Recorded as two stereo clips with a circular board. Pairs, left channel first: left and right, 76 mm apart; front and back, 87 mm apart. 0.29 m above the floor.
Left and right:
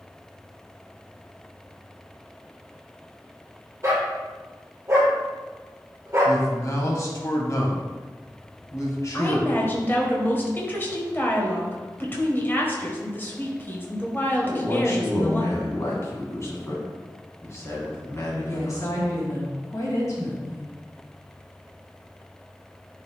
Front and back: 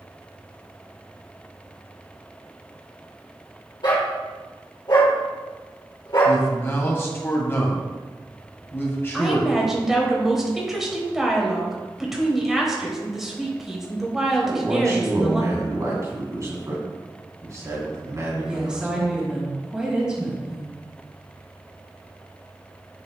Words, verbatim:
With malice toward none, with charity. I imagined out a most interesting dialogue between the asters and the sweet peas and the wild canaries and the lion. Like you, Lucifer, he said, man. Yes, I knew them quite intimately.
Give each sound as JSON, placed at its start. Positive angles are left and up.
{"t": 3.8, "sound": "a dog barking", "azimuth_deg": -35, "distance_m": 2.5}
{"t": 6.2, "sound": "a man speaking", "azimuth_deg": 60, "distance_m": 1.9}
{"t": 9.1, "sound": "a woman speaking", "azimuth_deg": 100, "distance_m": 1.4}
{"t": 14.4, "sound": "a man speaking", "azimuth_deg": 135, "distance_m": 2.5}
{"t": 18.4, "sound": "a woman speaking", "azimuth_deg": 100, "distance_m": 2.0}